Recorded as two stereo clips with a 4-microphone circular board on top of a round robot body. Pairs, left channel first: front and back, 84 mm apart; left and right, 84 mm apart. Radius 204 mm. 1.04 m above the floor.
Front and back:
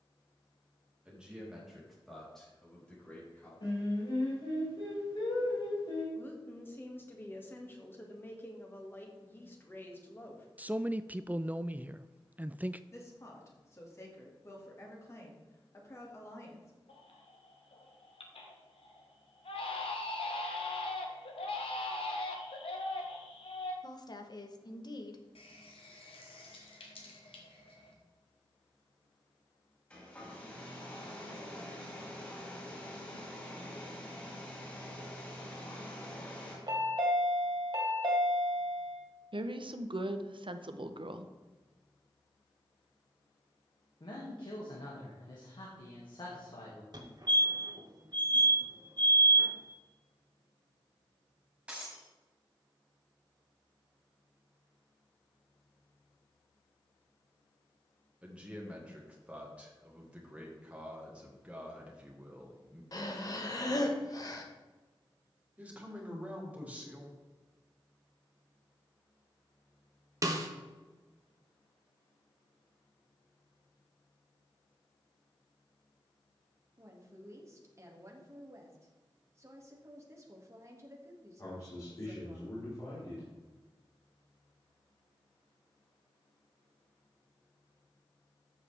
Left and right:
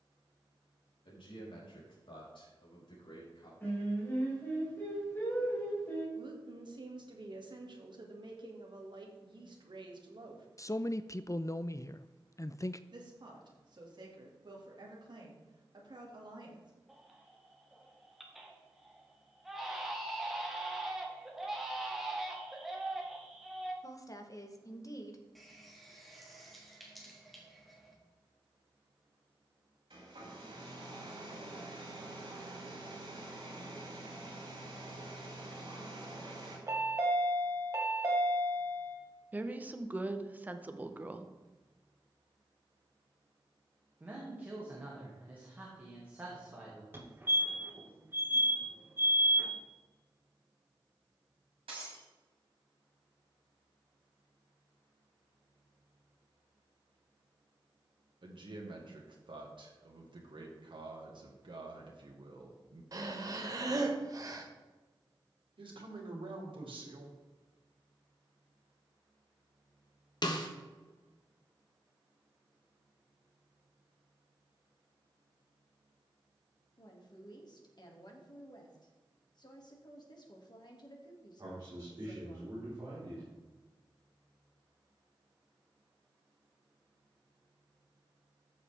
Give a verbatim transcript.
A geometric thought of the great copy. Gluten seems to be essential to the making of a light yeast-raised loaf. So many people know me here and think this spot, so sacred, will forever claim a proud alliance. Falstaff is, indeed, marry some good, sensible girl. Man kills another and is happy and satisfied with it. A geometric thought of the great cause of God, if you will. He's coming around, Lucille. One flew east and one flew west. So I suppose this will fly into the cuckoo's nest. Our suspicions were divided.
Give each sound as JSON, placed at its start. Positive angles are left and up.
{"t": 1.1, "sound": "a man speaking", "azimuth_deg": 105, "distance_m": 3.5}
{"t": 3.6, "sound": "singing", "azimuth_deg": 25, "distance_m": 5.0}
{"t": 6.2, "sound": "a woman speaking", "azimuth_deg": -65, "distance_m": 2.0}
{"t": 10.6, "sound": "a man speaking", "azimuth_deg": 120, "distance_m": 0.5}
{"t": 12.9, "sound": "a woman speaking", "azimuth_deg": -55, "distance_m": 2.0}
{"t": 16.9, "sound": "a baby crying", "azimuth_deg": -5, "distance_m": 1.0}
{"t": 23.8, "sound": "a woman speaking", "azimuth_deg": 40, "distance_m": 1.2}
{"t": 25.4, "sound": "a running tap", "azimuth_deg": 0, "distance_m": 1.4}
{"t": 29.9, "sound": "a hair dryer", "azimuth_deg": -70, "distance_m": 5.0}
{"t": 36.7, "sound": "a chime", "azimuth_deg": -140, "distance_m": 2.5}
{"t": 39.3, "sound": "a woman speaking", "azimuth_deg": -160, "distance_m": 0.8}
{"t": 44.0, "sound": "a man speaking", "azimuth_deg": -20, "distance_m": 2.0}
{"t": 46.9, "sound": "a fire alarm", "azimuth_deg": -150, "distance_m": 2.5}
{"t": 51.7, "sound": "breaking glass", "azimuth_deg": -100, "distance_m": 1.4}
{"t": 58.2, "sound": "a man speaking", "azimuth_deg": -100, "distance_m": 1.7}
{"t": 62.9, "sound": "breathing", "azimuth_deg": -45, "distance_m": 1.3}
{"t": 65.6, "sound": "a woman speaking", "azimuth_deg": -105, "distance_m": 2.5}
{"t": 70.2, "sound": "a snare drum", "azimuth_deg": 125, "distance_m": 1.1}
{"t": 76.8, "sound": "a woman speaking", "azimuth_deg": 125, "distance_m": 2.0}
{"t": 81.4, "sound": "a man speaking", "azimuth_deg": -45, "distance_m": 4.0}